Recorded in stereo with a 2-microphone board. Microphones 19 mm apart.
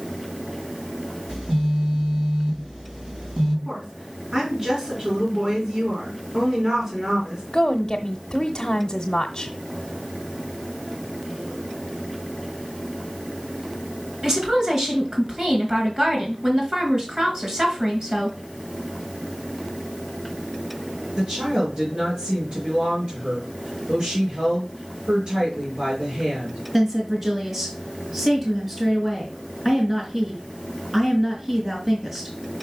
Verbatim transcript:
I'm just such a little boy as you are, only not a novice. Go and get me three times as much. I suppose I shouldn't complain about a garden when the farmer's crops are suffering so. The child did not seem to belong to her, though she held her tightly by the hand. Then said Virgilius, say to him straight away, I am not he. I am not he thou thinkest.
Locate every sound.
1.3 s a phone buzzing: 80° right, 4.5 m
3.6 s a woman speaking: 40° right (ahead or behind), 3.5 m
7.5 s a woman speaking: 25° left (ahead or behind), 1.0 m
14.2 s a woman speaking: 45° right (ahead or behind), 3 m
21.2 s a woman speaking: 60° right (ahead or behind), 3.5 m
26.7 s a woman speaking: 15° right (ahead or behind), 1.8 m